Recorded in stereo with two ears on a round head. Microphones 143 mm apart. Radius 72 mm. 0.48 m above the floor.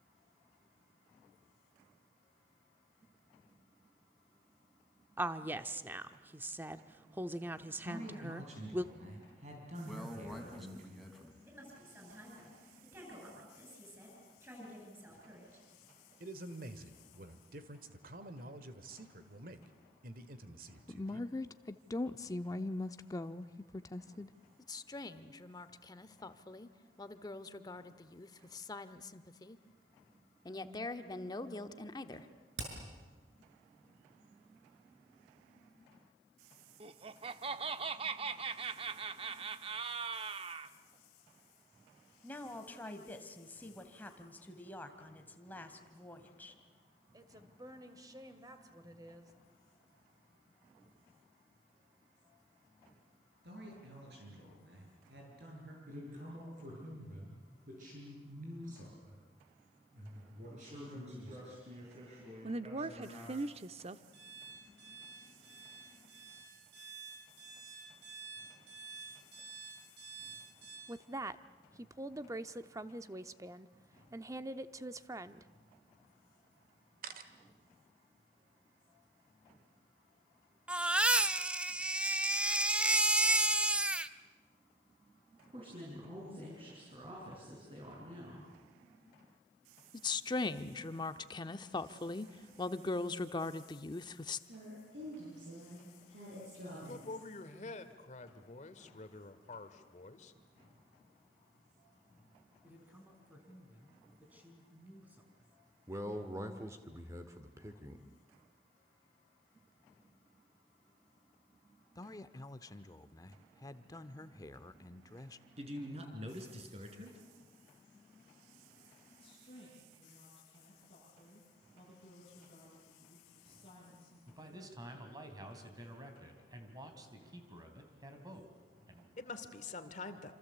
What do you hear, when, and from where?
5.2 s a woman speaking: 10° right (ahead or behind), 0.9 m
7.8 s a man speaking: 45° right (ahead or behind), 5 m
9.8 s a man speaking: centre (ahead or behind), 4 m
11.5 s a woman speaking: 15° right (ahead or behind), 9.5 m
16.2 s a man speaking: 60° right (ahead or behind), 1.7 m
20.9 s a woman speaking: 20° left (ahead or behind), 0.7 m
24.6 s a woman speaking: 25° left (ahead or behind), 1.2 m
30.4 s a woman speaking: 25° left (ahead or behind), 1.3 m
32.6 s hammering: 80° right, 6.5 m
36.8 s laughter: 35° right (ahead or behind), 0.8 m
42.2 s a woman speaking: 10° left (ahead or behind), 2.5 m
47.1 s a woman speaking: 25° right (ahead or behind), 2.5 m
53.4 s a man speaking: 70° right (ahead or behind), 10 m
55.9 s a man speaking: 50° right (ahead or behind), 9 m
60.5 s a man speaking: 45° right (ahead or behind), 7 m
62.4 s a woman speaking: 40° right (ahead or behind), 0.9 m
64.1 s an alarm clock: 75° right (ahead or behind), 9 m
70.9 s a woman speaking: 20° right (ahead or behind), 0.7 m
77.0 s a camera shutter: 60° right (ahead or behind), 1.7 m
80.7 s a baby crying: 5° right (ahead or behind), 0.7 m
85.5 s a woman speaking: 35° right (ahead or behind), 7 m
89.9 s a woman speaking: 30° left (ahead or behind), 0.9 m
94.5 s a woman speaking: 80° right, 10 m
96.7 s a man speaking: 45° left (ahead or behind), 1.8 m
102.6 s a man speaking: 10° right (ahead or behind), 5 m
105.9 s a man speaking: 20° right (ahead or behind), 1.4 m
112.0 s a man speaking: 20° left (ahead or behind), 0.9 m
115.6 s a man speaking: 40° right (ahead or behind), 5 m
119.1 s a woman speaking: 35° left (ahead or behind), 10 m
124.3 s a man speaking: 25° right (ahead or behind), 3.5 m
129.2 s a woman speaking: 50° left (ahead or behind), 1.9 m